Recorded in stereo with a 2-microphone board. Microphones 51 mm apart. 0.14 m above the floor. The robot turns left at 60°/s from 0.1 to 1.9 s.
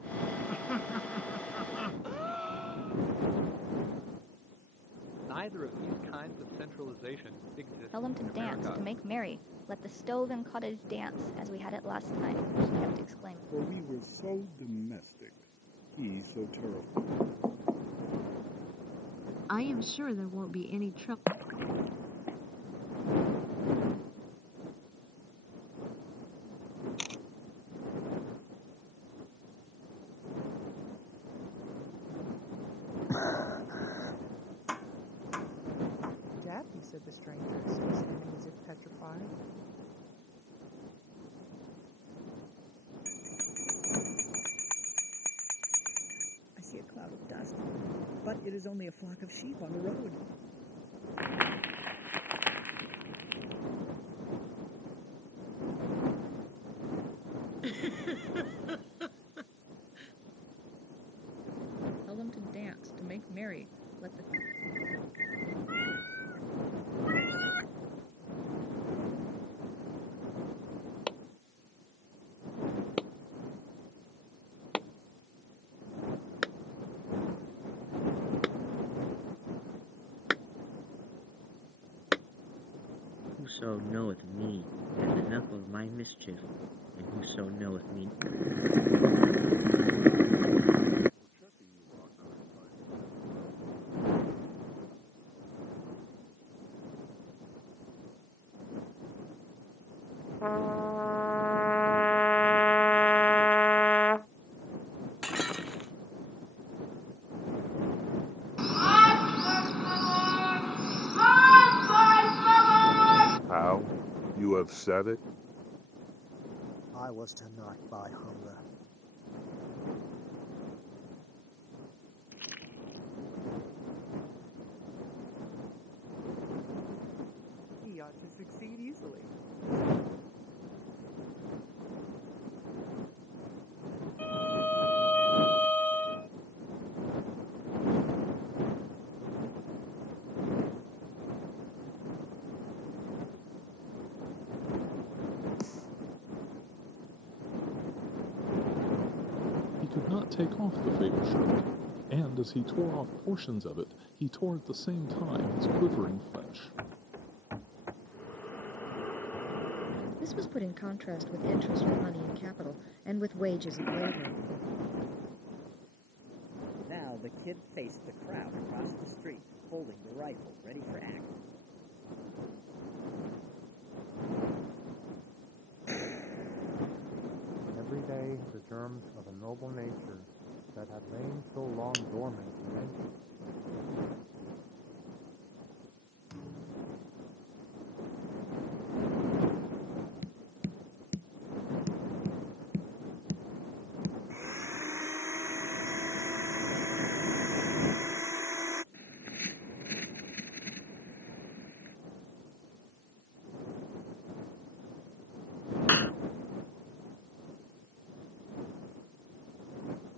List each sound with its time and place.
0.5 s laughter: 20° left (ahead or behind); by 1.9 s 10° left (ahead or behind)
2.0 s a gasp: 15° right (ahead or behind)
5.3 s a man speaking: 25° right (ahead or behind)
7.9 s a woman speaking: 5° right (ahead or behind)
13.5 s a man speaking: 65° left (ahead or behind)
17.0 s knocking: 50° right (ahead or behind)
19.5 s a woman speaking: 15° right (ahead or behind)
21.3 s a splash: 40° right (ahead or behind)
27.0 s a camera shutter: 5° right (ahead or behind)
33.1 s breathing: 65° left (ahead or behind)
34.7 s tapping: 5° left (ahead or behind)
36.4 s a woman speaking: 80° left
43.0 s a bell: 50° left (ahead or behind)
46.6 s a man speaking: 55° left (ahead or behind)
51.2 s crumpling: 35° right (ahead or behind)
57.6 s a giggle: 10° right (ahead or behind)
62.1 s a woman speaking: 10° right (ahead or behind)
64.3 s an alarm: 80° left
65.7 s a cat meowing: 45° left (ahead or behind)
71.1 s a clap: 15° left (ahead or behind)
76.4 s a clap: 10° right (ahead or behind)
83.4 s a man speaking: 25° right (ahead or behind)
88.2 s boiling: 45° right (ahead or behind)
91.2 s a man speaking: 30° right (ahead or behind)
100.4 s a trumpet: 25° left (ahead or behind)
105.2 s breaking glass: 15° right (ahead or behind)
108.6 s a shout: 15° right (ahead or behind)
113.5 s a man speaking: 5° left (ahead or behind)
116.9 s a man speaking: 75° left (ahead or behind)
122.3 s a splash: 30° right (ahead or behind)
127.8 s a woman speaking: 50° left (ahead or behind)
134.2 s a violin: 30° left (ahead or behind)
145.6 s a snare drum: 5° left (ahead or behind)
149.8 s a man speaking: centre (ahead or behind)
156.3 s running footsteps: 40° right (ahead or behind); by 157.9 s 75° right (ahead or behind)
158.1 s breathing: 30° left (ahead or behind)
160.2 s a woman speaking: 15° left (ahead or behind)
163.7 s a drawer: 45° left (ahead or behind)
166.8 s a man speaking: 60° right (ahead or behind)
175.9 s a gunshot: 60° left (ahead or behind)
177.8 s a man speaking: 80° right
181.9 s a finger snap: centre (ahead or behind)
186.3 s a thud: 10° left (ahead or behind)
190.2 s tapping: 50° right (ahead or behind)
194.3 s a blender: 60° right (ahead or behind)
198.9 s a bird: 40° left (ahead or behind)
205.9 s a snare drum: 35° left (ahead or behind)